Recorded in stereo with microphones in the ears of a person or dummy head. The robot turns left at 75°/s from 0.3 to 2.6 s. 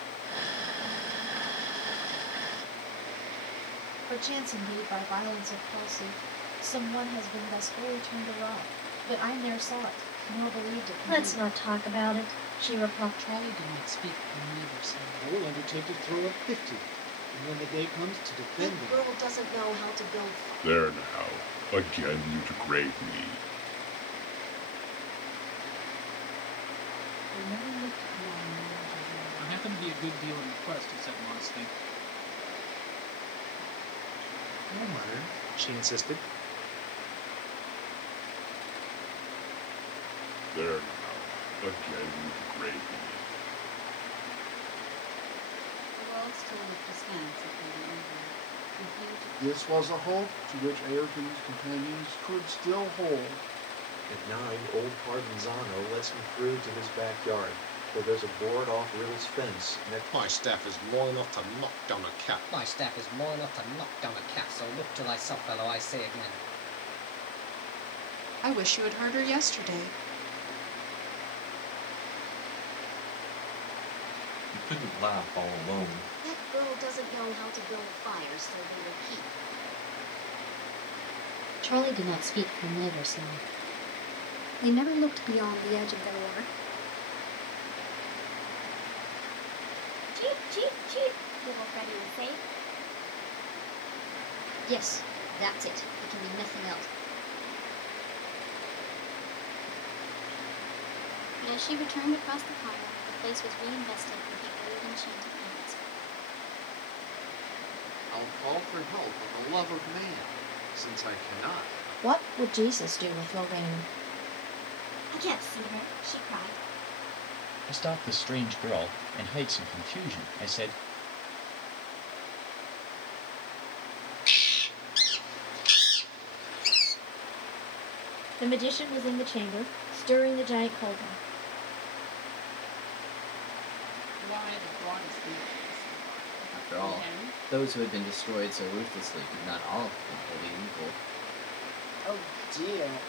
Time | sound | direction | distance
4.1 | a woman speaking | 45° right (ahead or behind) | 1.7 m
11.1 | a woman speaking | 10° left (ahead or behind) | 1.0 m
13.2 | a woman speaking | 50° right (ahead or behind) | 0.9 m
15.2 | a man speaking | 25° right (ahead or behind) | 0.5 m
18.6 | a woman speaking | 85° right | 0.9 m
20.6 | a man speaking | 10° left (ahead or behind) | 0.7 m
27.3 | a woman speaking | 15° left (ahead or behind) | 1.1 m
29.4 | a man speaking | 75° right (ahead or behind) | 1.5 m
34.7 | a man speaking | 40° right (ahead or behind) | 0.5 m
40.5 | a man speaking | 5° left (ahead or behind) | 0.7 m
46.0 | a woman speaking | 85° right | 1.0 m
49.4 | a man speaking | 20° right (ahead or behind) | 0.8 m
54.1 | a man speaking | 25° right (ahead or behind) | 1.1 m
60.1 | a man speaking | 70° right (ahead or behind) | 0.7 m
62.5 | a man speaking | 20° left (ahead or behind) | 0.7 m
68.4 | a woman speaking | 85° right | 0.6 m
74.5 | a man speaking | 40° left (ahead or behind) | 1.2 m
76.2 | a woman speaking | 75° right (ahead or behind) | 1.2 m
81.6 | a woman speaking | 55° right (ahead or behind) | 0.9 m
84.6 | a woman speaking | 70° left (ahead or behind) | 0.6 m
90.2 | a woman speaking | 45° right (ahead or behind) | 1.1 m
94.7 | a woman speaking | 65° right (ahead or behind) | 1.0 m
101.4 | a woman speaking | 75° left (ahead or behind) | 0.7 m
108.1 | a man speaking | 85° right | 1.1 m
112.0 | a woman speaking | 15° right (ahead or behind) | 0.7 m
115.1 | a woman speaking | 65° right (ahead or behind) | 1.2 m
117.7 | a man speaking | 5° left (ahead or behind) | 0.6 m
124.3 | a bird | 45° left (ahead or behind) | 0.5 m
128.4 | a woman speaking | 35° left (ahead or behind) | 0.7 m
134.2 | a woman speaking | 75° right (ahead or behind) | 1.5 m
136.5 | a man speaking | 15° left (ahead or behind) | 0.7 m
142.0 | a man speaking | 25° left (ahead or behind) | 0.8 m